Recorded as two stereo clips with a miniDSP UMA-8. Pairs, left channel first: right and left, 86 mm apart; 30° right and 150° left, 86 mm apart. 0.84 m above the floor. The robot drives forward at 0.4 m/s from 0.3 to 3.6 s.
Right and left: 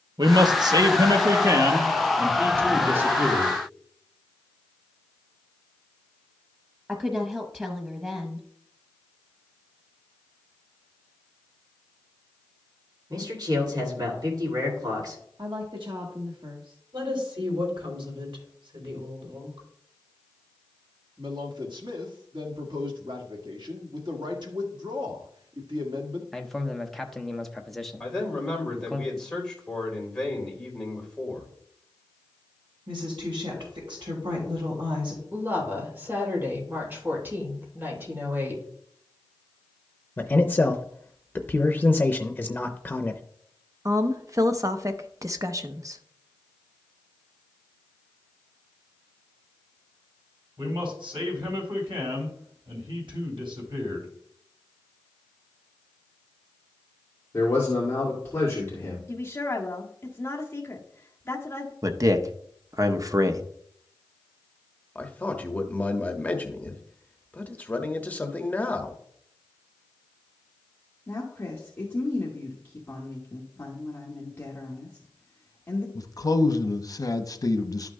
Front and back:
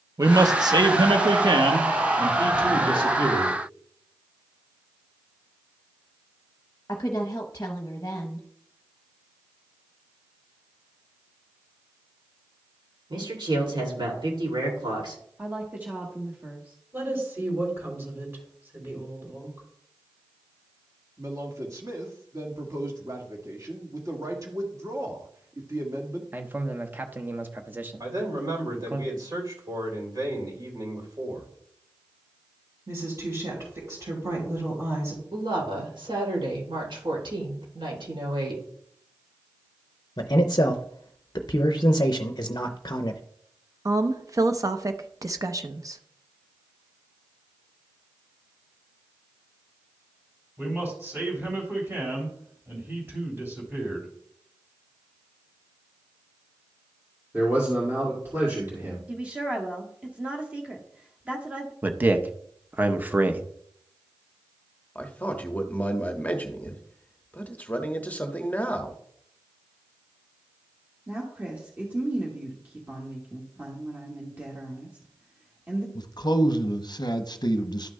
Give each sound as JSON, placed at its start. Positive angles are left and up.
{"t": 0.2, "sound": "a man speaking", "azimuth_deg": 110, "distance_m": 0.7}
{"t": 6.9, "sound": "a woman speaking", "azimuth_deg": 20, "distance_m": 0.9}
{"t": 13.1, "sound": "a man speaking", "azimuth_deg": 130, "distance_m": 2.5}
{"t": 15.4, "sound": "a woman speaking", "azimuth_deg": 80, "distance_m": 1.1}
{"t": 16.9, "sound": "a woman speaking", "azimuth_deg": 85, "distance_m": 3.0}
{"t": 21.2, "sound": "a man speaking", "azimuth_deg": 105, "distance_m": 1.6}
{"t": 26.3, "sound": "a man speaking", "azimuth_deg": -170, "distance_m": 0.8}
{"t": 28.0, "sound": "a man speaking", "azimuth_deg": -175, "distance_m": 3.5}
{"t": 32.9, "sound": "a woman speaking", "azimuth_deg": 105, "distance_m": 3.5}
{"t": 35.3, "sound": "a woman speaking", "azimuth_deg": 155, "distance_m": 3.0}
{"t": 40.2, "sound": "a man speaking", "azimuth_deg": -25, "distance_m": 0.5}
{"t": 43.9, "sound": "a woman speaking", "azimuth_deg": 125, "distance_m": 0.7}
{"t": 50.6, "sound": "a man speaking", "azimuth_deg": 90, "distance_m": 3.5}
{"t": 57.3, "sound": "a man speaking", "azimuth_deg": -150, "distance_m": 1.9}
{"t": 59.1, "sound": "a woman speaking", "azimuth_deg": -140, "distance_m": 1.2}
{"t": 61.8, "sound": "a man speaking", "azimuth_deg": 95, "distance_m": 0.7}
{"t": 65.0, "sound": "a man speaking", "azimuth_deg": -65, "distance_m": 0.9}
{"t": 71.1, "sound": "a woman speaking", "azimuth_deg": -145, "distance_m": 1.4}
{"t": 76.0, "sound": "a man speaking", "azimuth_deg": -55, "distance_m": 0.7}